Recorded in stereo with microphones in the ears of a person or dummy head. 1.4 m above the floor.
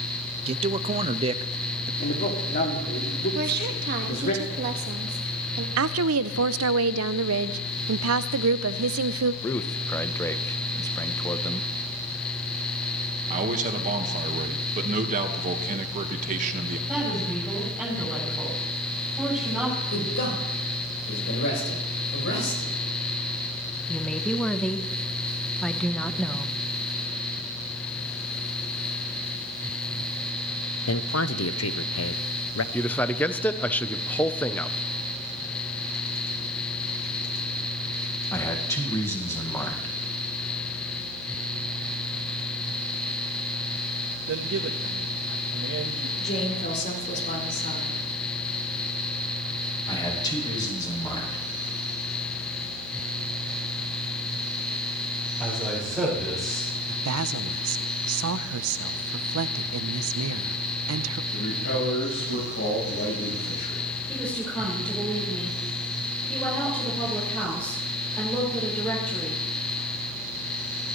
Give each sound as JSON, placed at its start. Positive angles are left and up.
{"t": 0.5, "sound": "a man speaking", "side_deg": -35, "distance_m": 0.6}
{"t": 2.0, "sound": "a man speaking", "side_deg": 50, "distance_m": 2.5}
{"t": 3.4, "sound": "a woman speaking", "side_deg": -55, "distance_m": 1.8}
{"t": 5.8, "sound": "a woman speaking", "side_deg": -75, "distance_m": 0.6}
{"t": 9.4, "sound": "a man speaking", "side_deg": 20, "distance_m": 0.8}
{"t": 13.3, "sound": "a man speaking", "side_deg": -45, "distance_m": 1.5}
{"t": 16.9, "sound": "a woman speaking", "side_deg": -10, "distance_m": 8.0}
{"t": 19.9, "sound": "a man speaking", "side_deg": 65, "distance_m": 8.5}
{"t": 23.9, "sound": "a woman speaking", "side_deg": 10, "distance_m": 1.0}
{"t": 30.9, "sound": "a man speaking", "side_deg": 75, "distance_m": 0.8}
{"t": 32.7, "sound": "a man speaking", "side_deg": 5, "distance_m": 0.8}
{"t": 38.3, "sound": "a man speaking", "side_deg": 20, "distance_m": 1.9}
{"t": 44.3, "sound": "a man speaking", "side_deg": -75, "distance_m": 1.3}
{"t": 46.2, "sound": "a woman speaking", "side_deg": 40, "distance_m": 5.0}
{"t": 49.9, "sound": "a man speaking", "side_deg": 20, "distance_m": 9.0}
{"t": 55.4, "sound": "a man speaking", "side_deg": 5, "distance_m": 6.0}
{"t": 56.9, "sound": "a woman speaking", "side_deg": -80, "distance_m": 0.8}
{"t": 61.3, "sound": "a man speaking", "side_deg": 70, "distance_m": 10.0}
{"t": 64.1, "sound": "a woman speaking", "side_deg": 5, "distance_m": 5.5}